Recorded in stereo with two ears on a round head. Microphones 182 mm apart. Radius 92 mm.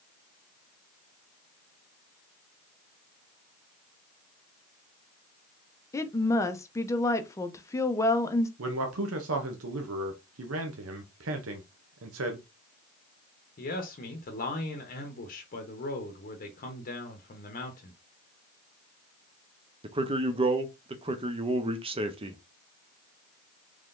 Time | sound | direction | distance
5.9 | a woman speaking | 15° left (ahead or behind) | 0.6 m
8.6 | a man speaking | 70° right (ahead or behind) | 0.7 m
13.6 | a man speaking | 45° left (ahead or behind) | 0.8 m
19.8 | a man speaking | 25° right (ahead or behind) | 0.7 m